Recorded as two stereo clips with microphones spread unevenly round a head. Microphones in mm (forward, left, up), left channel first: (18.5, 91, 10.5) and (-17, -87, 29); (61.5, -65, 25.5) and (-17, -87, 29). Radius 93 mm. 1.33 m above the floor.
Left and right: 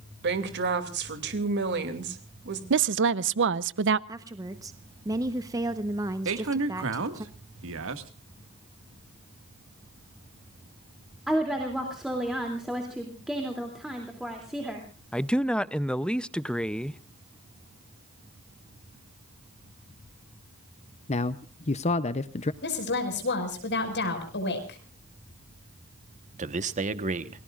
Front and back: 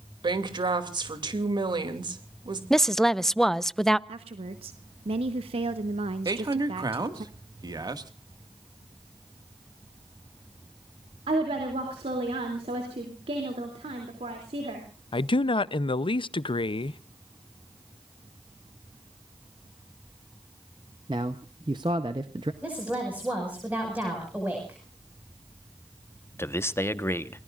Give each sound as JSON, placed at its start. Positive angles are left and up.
{"t": 0.2, "sound": "a woman speaking", "azimuth_deg": -135, "distance_m": 2.5}
{"t": 2.7, "sound": "a woman speaking", "azimuth_deg": -70, "distance_m": 0.7}
{"t": 4.1, "sound": "a woman speaking", "azimuth_deg": -175, "distance_m": 0.9}
{"t": 6.2, "sound": "a man speaking", "azimuth_deg": -125, "distance_m": 1.9}
{"t": 11.3, "sound": "a woman speaking", "azimuth_deg": 170, "distance_m": 3.0}
{"t": 15.1, "sound": "a man speaking", "azimuth_deg": -5, "distance_m": 0.6}
{"t": 21.1, "sound": "a man speaking", "azimuth_deg": 135, "distance_m": 0.6}
{"t": 22.6, "sound": "a woman speaking", "azimuth_deg": 115, "distance_m": 5.5}
{"t": 26.4, "sound": "a man speaking", "azimuth_deg": -45, "distance_m": 1.2}